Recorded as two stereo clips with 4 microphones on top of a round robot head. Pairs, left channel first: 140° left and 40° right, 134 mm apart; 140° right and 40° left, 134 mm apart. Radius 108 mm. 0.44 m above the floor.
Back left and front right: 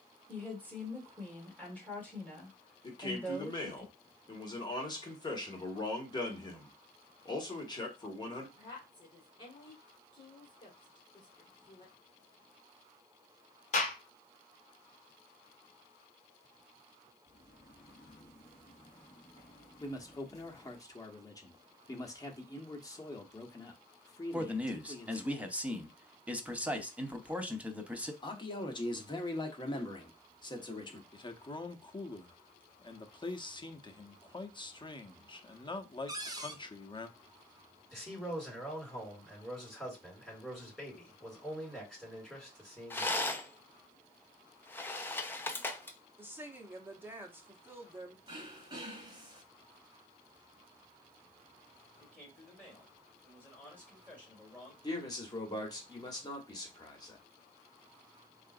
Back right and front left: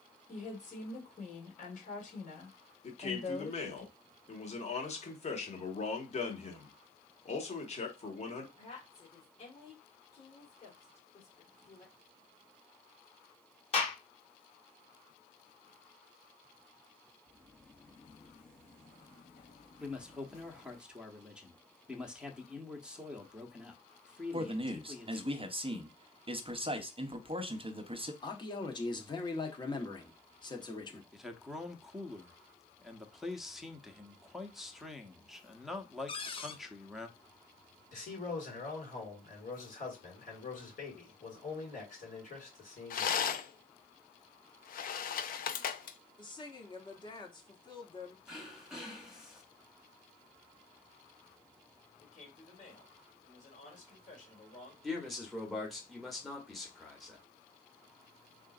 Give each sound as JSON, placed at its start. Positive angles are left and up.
{"t": 0.3, "sound": "a woman speaking", "azimuth_deg": -145, "distance_m": 2.5}
{"t": 2.8, "sound": "a man speaking", "azimuth_deg": -165, "distance_m": 1.5}
{"t": 8.6, "sound": "a woman speaking", "azimuth_deg": -170, "distance_m": 1.9}
{"t": 13.7, "sound": "a gunshot", "azimuth_deg": 175, "distance_m": 1.2}
{"t": 17.3, "sound": "footsteps", "azimuth_deg": 105, "distance_m": 0.5}
{"t": 19.8, "sound": "a man speaking", "azimuth_deg": 120, "distance_m": 1.0}
{"t": 24.3, "sound": "a man speaking", "azimuth_deg": 35, "distance_m": 0.9}
{"t": 28.2, "sound": "a man speaking", "azimuth_deg": 180, "distance_m": 1.2}
{"t": 31.1, "sound": "a man speaking", "azimuth_deg": 130, "distance_m": 0.8}
{"t": 36.1, "sound": "a cupboard door", "azimuth_deg": -100, "distance_m": 0.8}
{"t": 37.9, "sound": "a man speaking", "azimuth_deg": -135, "distance_m": 3.0}
{"t": 42.9, "sound": "a rattle", "azimuth_deg": -145, "distance_m": 0.6}
{"t": 46.2, "sound": "a woman speaking", "azimuth_deg": -110, "distance_m": 1.3}
{"t": 48.3, "sound": "throat clearing", "azimuth_deg": -40, "distance_m": 1.4}
{"t": 52.0, "sound": "a man speaking", "azimuth_deg": -140, "distance_m": 2.5}
{"t": 54.8, "sound": "a man speaking", "azimuth_deg": 135, "distance_m": 1.3}